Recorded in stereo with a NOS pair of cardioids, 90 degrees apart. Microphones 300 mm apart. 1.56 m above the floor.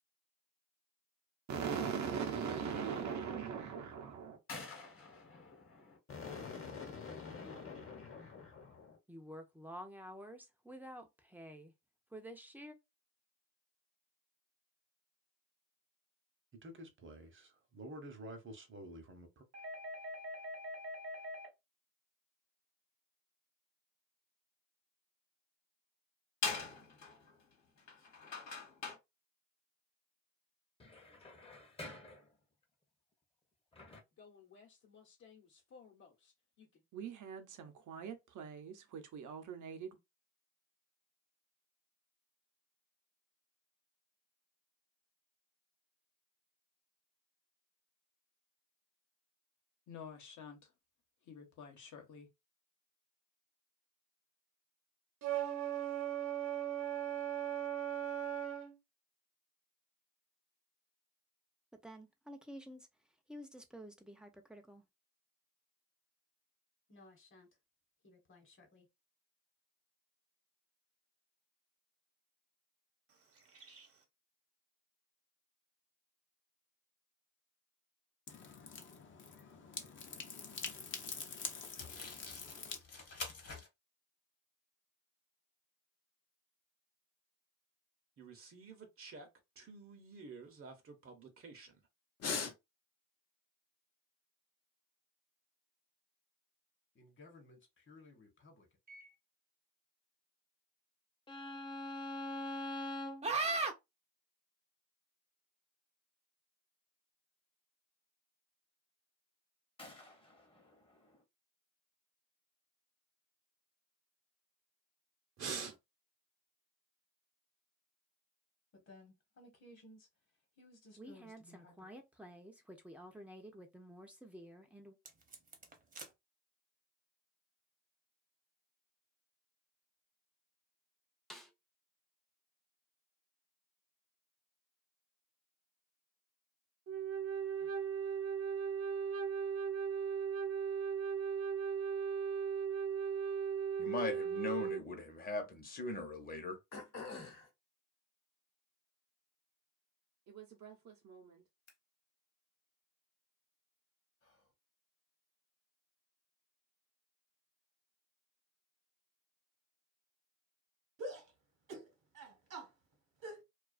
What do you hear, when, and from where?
1.5 s an explosion: 60° right, 0.7 m
4.5 s a gunshot: 40° left, 1.2 m
6.1 s an explosion: 45° left, 1.1 m
9.1 s a woman speaking: 5° right, 0.5 m
16.5 s a man speaking: 40° right, 0.8 m
19.5 s a doorbell: 50° right, 0.9 m
26.4 s a door slam: 60° left, 1.2 m
30.8 s a cupboard door: 20° left, 0.7 m
34.1 s a woman speaking: 55° left, 1.0 m
36.9 s a woman speaking: 70° right, 0.7 m
49.9 s a woman speaking: 65° left, 1.0 m
55.2 s a flute: 65° right, 0.9 m
61.7 s a woman speaking: straight ahead, 0.6 m
66.9 s a woman speaking: 40° left, 1.2 m
73.1 s a bird: 45° right, 0.9 m
78.3 s dripping: 40° left, 0.7 m
81.8 s sawing: 50° left, 1.2 m
88.2 s a man speaking: 45° right, 0.7 m
92.2 s breathing: 50° left, 0.7 m
97.0 s a man speaking: 40° left, 1.2 m
98.9 s a microwave: 30° right, 0.7 m
101.3 s a violin: 15° left, 0.6 m
103.2 s a scream: 20° right, 0.5 m
109.8 s a gunshot: 15° left, 0.8 m
115.4 s breathing: 55° right, 0.8 m
118.7 s a woman speaking: 50° left, 1.2 m
121.0 s a woman speaking: 5° right, 0.5 m
125.0 s tape being pulled: 25° right, 0.7 m
131.3 s a snare drum: straight ahead, 0.5 m
136.9 s a flute: 50° right, 0.7 m
143.8 s a man speaking: 30° left, 0.9 m
146.7 s throat clearing: 55° left, 1.1 m
150.3 s a woman speaking: 55° right, 0.7 m
151.7 s scissors: 60° left, 1.1 m
154.2 s whispering: 50° left, 1.3 m
161.0 s a shout: 65° right, 1.1 m